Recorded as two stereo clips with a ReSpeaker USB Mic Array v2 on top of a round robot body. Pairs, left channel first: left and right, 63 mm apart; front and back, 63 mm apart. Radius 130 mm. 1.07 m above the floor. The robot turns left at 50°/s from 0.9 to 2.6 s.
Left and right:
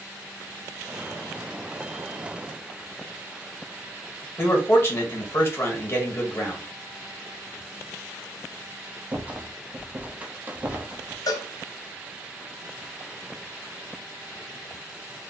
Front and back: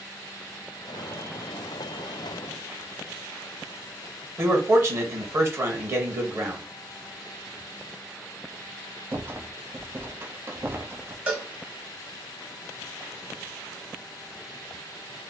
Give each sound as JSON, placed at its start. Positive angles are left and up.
{"t": 4.4, "sound": "a man speaking", "azimuth_deg": 140, "distance_m": 1.4}
{"t": 9.1, "sound": "a rattle", "azimuth_deg": -145, "distance_m": 0.8}
{"t": 11.3, "sound": "a cowbell", "azimuth_deg": 110, "distance_m": 0.8}